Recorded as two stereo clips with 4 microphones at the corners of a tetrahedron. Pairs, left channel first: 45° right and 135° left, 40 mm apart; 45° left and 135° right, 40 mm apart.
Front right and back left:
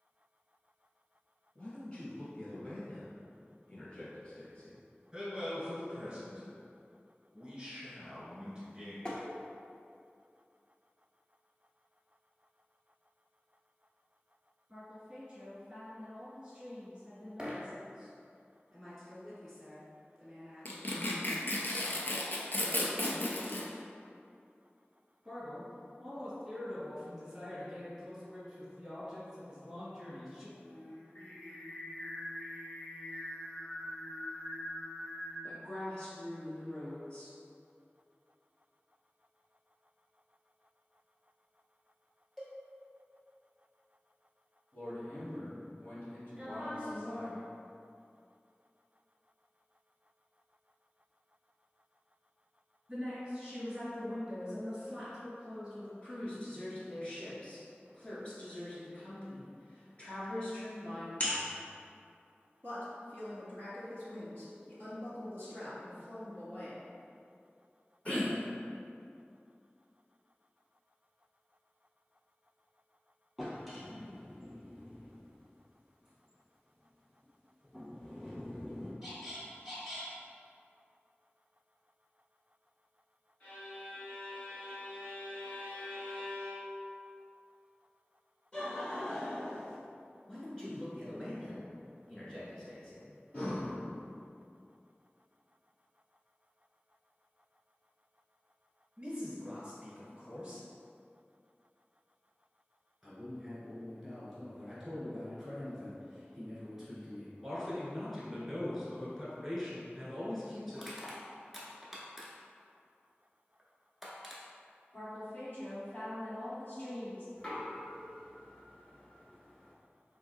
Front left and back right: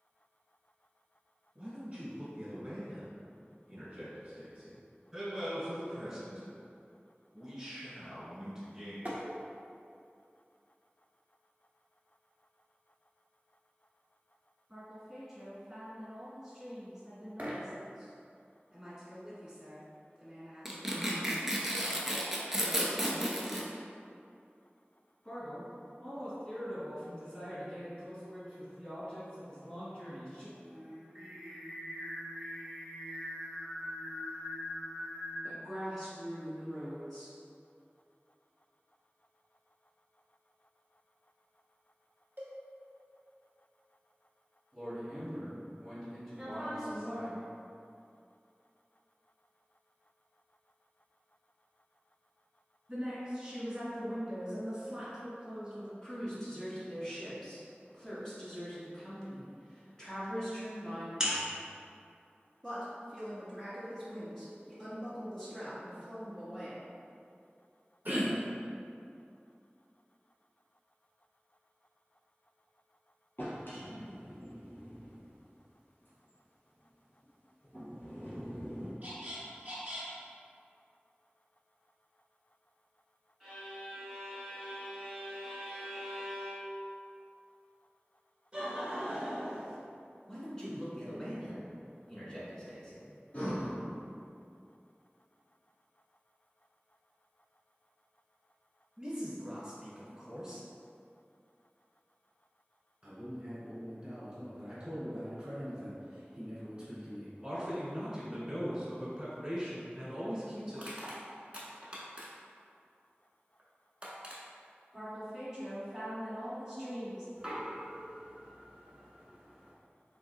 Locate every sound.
1.6 s a man speaking: 95° right, 1.5 m
5.1 s a man speaking: 175° left, 1.5 m
9.1 s tapping: 100° right, 0.8 m
14.7 s a woman speaking: 175° left, 1.8 m
17.4 s a dropped coin: 160° right, 0.9 m
18.7 s a woman speaking: 120° right, 1.2 m
20.6 s tearing paper: 55° right, 0.5 m
25.2 s a man speaking: 55° left, 1.5 m
30.6 s singing: 55° right, 1.9 m
35.4 s a woman speaking: 45° right, 1.4 m
42.4 s a cowbell: 135° right, 0.9 m
44.7 s a man speaking: 50° right, 2.0 m
46.4 s a woman speaking: 160° left, 1.6 m
52.9 s a woman speaking: 175° right, 1.7 m
56.0 s a woman speaking: 15° right, 1.2 m
61.2 s a buzzer: 70° right, 0.6 m
62.6 s a woman speaking: 40° right, 2.0 m
68.0 s throat clearing: 95° right, 1.0 m
73.4 s a drawer: 40° left, 1.6 m
79.0 s a squeak: 130° right, 1.3 m
83.4 s a violin: 40° right, 1.2 m
88.5 s laughter: 80° right, 1.6 m
90.3 s a man speaking: straight ahead, 1.1 m
93.3 s breathing: straight ahead, 1.4 m
99.0 s a man speaking: straight behind, 1.5 m
103.0 s a man speaking: 145° right, 1.5 m
107.4 s a man speaking: 140° right, 1.1 m
110.8 s crushing: 140° right, 0.7 m
114.9 s a woman speaking: 60° right, 1.9 m
117.4 s knocking: 80° right, 0.9 m